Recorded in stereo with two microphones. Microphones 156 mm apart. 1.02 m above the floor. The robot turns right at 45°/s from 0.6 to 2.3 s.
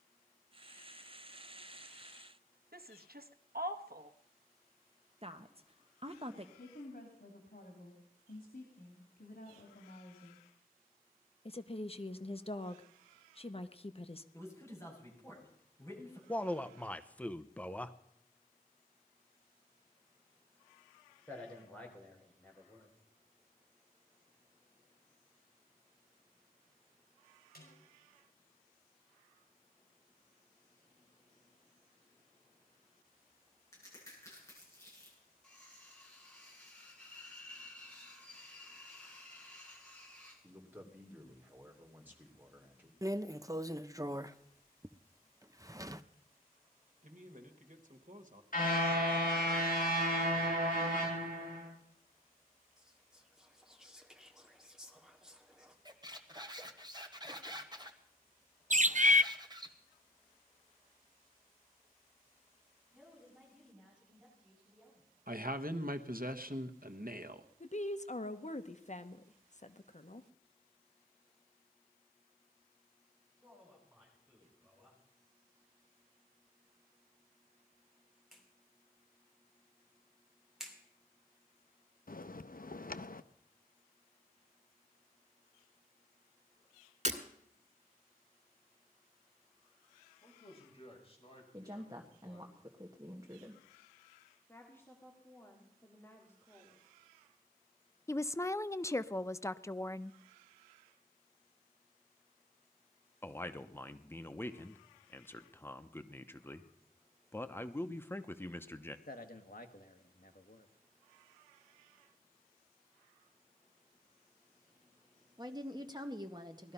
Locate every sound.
2.7 s a woman speaking: 80° right, 1.1 m
5.2 s a woman speaking: 40° right (ahead or behind), 0.9 m
6.6 s a woman speaking: 75° left (ahead or behind), 2.5 m
11.4 s a woman speaking: 40° left (ahead or behind), 0.8 m
14.3 s a man speaking: 20° left (ahead or behind), 7 m
16.3 s a man speaking: 10° left (ahead or behind), 0.7 m
21.3 s a man speaking: 5° left (ahead or behind), 4.5 m
27.6 s a snare drum: 80° left, 6 m
33.7 s a crack: 20° left (ahead or behind), 8.5 m
35.4 s cutlery clinking: 5° left (ahead or behind), 5 m
40.4 s a man speaking: 10° right (ahead or behind), 3 m
43.0 s a drawer: 20° right (ahead or behind), 0.5 m
47.0 s a man speaking: 55° right (ahead or behind), 1.9 m
48.5 s a car horn: 60° left (ahead or behind), 7.5 m
52.8 s whispering: 5° right (ahead or behind), 2.0 m
55.9 s a squeak: 25° right (ahead or behind), 1.2 m
58.7 s a bird: 55° right (ahead or behind), 0.6 m
62.9 s a woman speaking: 5° right (ahead or behind), 8 m
65.3 s a man speaking: 65° right (ahead or behind), 1.1 m
67.6 s a woman speaking: 50° left (ahead or behind), 0.9 m
73.4 s a man speaking: 5° right (ahead or behind), 9.5 m
78.3 s a clap: centre (ahead or behind), 2.5 m
82.1 s a bell: 65° left (ahead or behind), 0.6 m
87.0 s breaking glass: 50° right (ahead or behind), 1.6 m
90.2 s a man speaking: 40° left (ahead or behind), 6 m
91.5 s a woman speaking: 20° right (ahead or behind), 1.4 m
94.5 s a woman speaking: 15° left (ahead or behind), 2 m
98.1 s a woman speaking: 20° left (ahead or behind), 0.5 m
103.2 s a man speaking: 15° left (ahead or behind), 0.8 m
109.1 s a man speaking: 65° left (ahead or behind), 1.3 m
115.4 s a woman speaking: 25° right (ahead or behind), 1.0 m